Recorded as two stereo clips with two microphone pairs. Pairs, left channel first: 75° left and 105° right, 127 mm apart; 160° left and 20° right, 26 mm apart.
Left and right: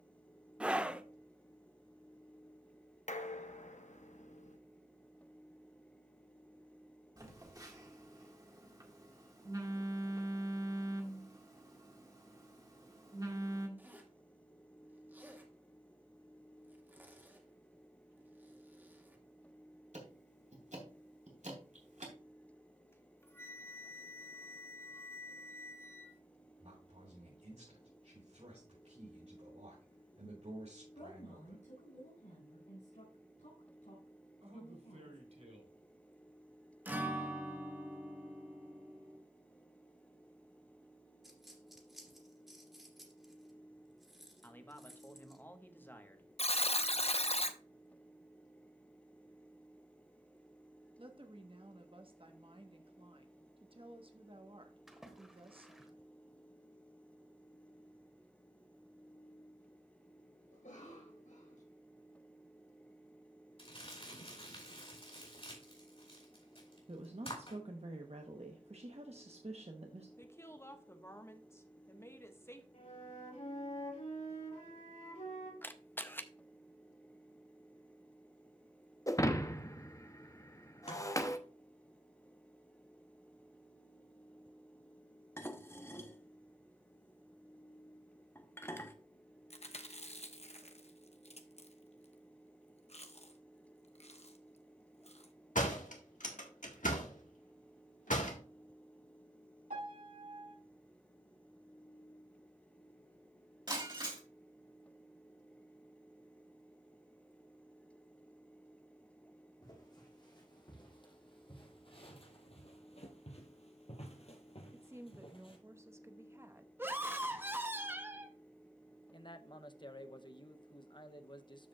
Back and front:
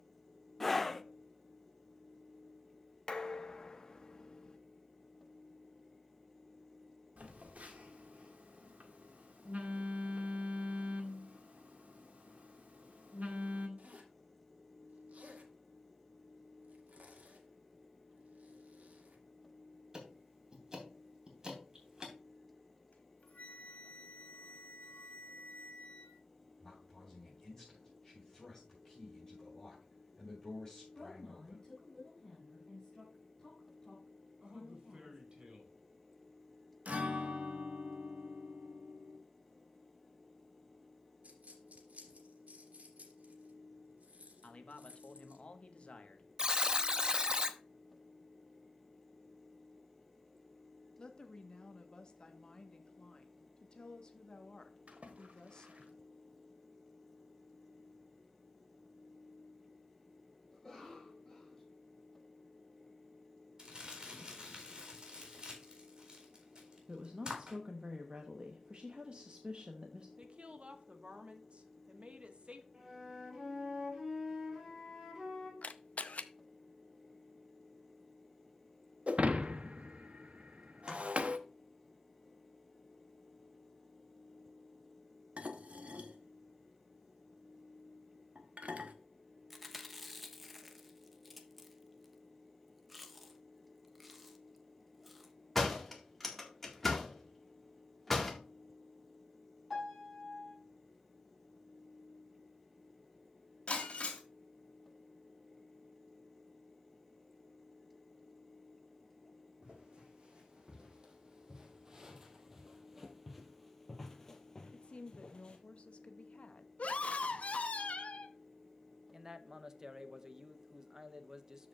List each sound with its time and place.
0.6 s a scream: 170° right, 0.7 m
3.1 s dishes clattering: 95° left, 0.9 m
7.2 s a phone buzzing: 40° right, 1.9 m
13.8 s a zipper: 30° right, 2.0 m
19.9 s ticking: 85° right, 3 m
22.9 s a flute: 145° left, 2.0 m
26.6 s a man speaking: 130° right, 4.5 m
30.9 s a woman speaking: 95° left, 4.5 m
34.4 s a man speaking: 70° right, 4 m
36.9 s a guitar: 25° right, 1.5 m
41.2 s a dropped coin: 15° right, 2.5 m
44.4 s a man speaking: 150° left, 1.2 m
46.4 s a buzzer: 40° left, 0.7 m
51.0 s a woman speaking: 145° right, 1.2 m
54.9 s a splash: 15° right, 1.5 m
60.5 s a cough: 85° left, 6 m
63.6 s crumpling: 35° left, 4 m
66.9 s a woman speaking: 70° right, 1.0 m
70.2 s a woman speaking: 10° left, 1.3 m
72.7 s a flute: 50° left, 3 m
75.6 s a camera shutter: 150° left, 0.7 m
79.1 s breaking glass: 15° left, 0.7 m
80.9 s chopping: 40° left, 5 m
85.4 s dishes clattering: 5° left, 0.9 m
89.5 s chewing: 70° left, 0.9 m
95.5 s a door slam: 75° left, 1.8 m
99.7 s a piano: 105° right, 5 m
103.7 s breaking glass: 155° right, 2.5 m
109.6 s footsteps: 20° left, 3 m; by 115.6 s 115° left, 1.7 m
114.7 s a woman speaking: 170° right, 1.0 m
116.8 s a scream: 175° right, 0.8 m
119.1 s a man speaking: 45° left, 0.7 m